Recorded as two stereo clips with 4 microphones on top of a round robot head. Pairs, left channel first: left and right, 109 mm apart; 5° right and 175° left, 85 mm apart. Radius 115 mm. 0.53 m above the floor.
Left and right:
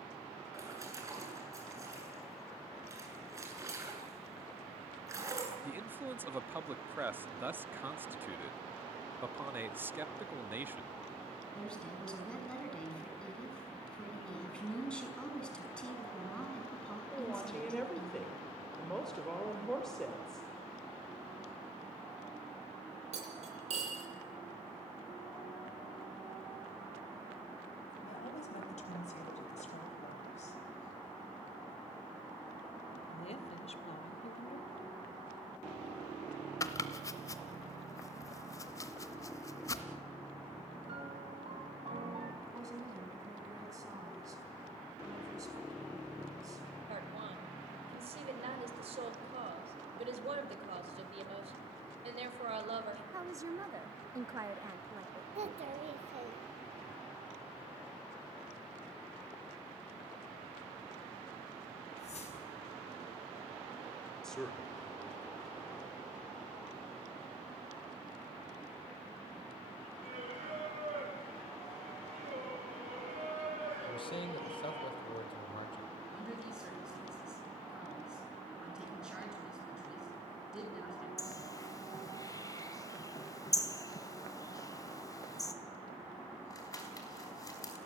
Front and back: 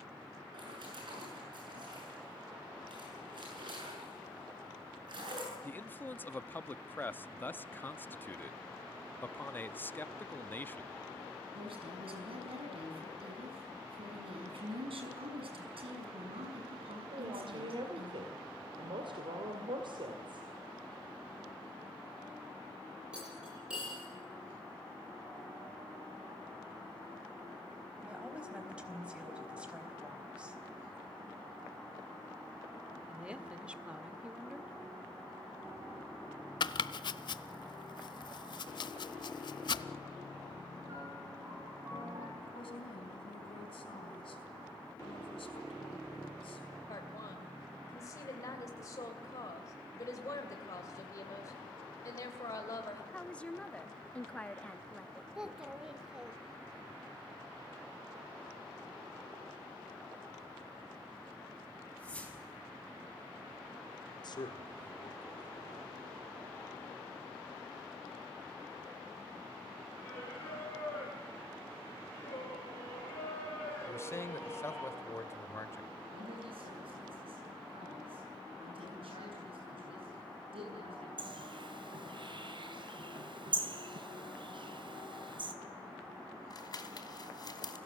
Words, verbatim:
The influence of a public press thus constituted upon a skeptical nation. Thursday was a red letter day for Edith, and June she always took tea with her mom and Papa. We're watching everything, and most of all in horse sense. I always met the twins here to distract dogs. When they had finished plowing, he wondered. Sole cause, but is one of the causes of the emotion, and therefore I love her. How is your mother? Inquired Anne politely. Certainly. We're saying that the Southwest wards were marching. Under these circumstances, taking charge of these countries did live with him.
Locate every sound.
0.5 s a splash: 150° right, 8 m
5.6 s a man speaking: 40° right, 0.6 m
11.6 s a woman speaking: 170° left, 5.5 m
17.1 s a woman speaking: 175° left, 2.5 m
23.1 s cutlery clinking: 105° right, 10 m
28.0 s a woman speaking: 95° left, 4 m
33.1 s a woman speaking: 95° left, 1.6 m
36.6 s chopping: 25° left, 0.7 m
40.9 s a piano: 125° right, 4.5 m
42.4 s a woman speaking: 25° right, 4.5 m
46.9 s a woman speaking: 60° right, 3 m
53.1 s a woman speaking: 75° right, 0.8 m
55.4 s a child speaking: 105° right, 0.9 m
62.0 s a whoosh: 70° left, 6 m
64.2 s a man speaking: 5° left, 2.5 m
70.0 s singing: 75° right, 8.5 m
73.9 s a man speaking: 50° left, 2.0 m
76.1 s a man speaking: 170° right, 7.5 m
81.2 s a bird: 150° left, 2 m
86.5 s crumpling: 30° left, 5 m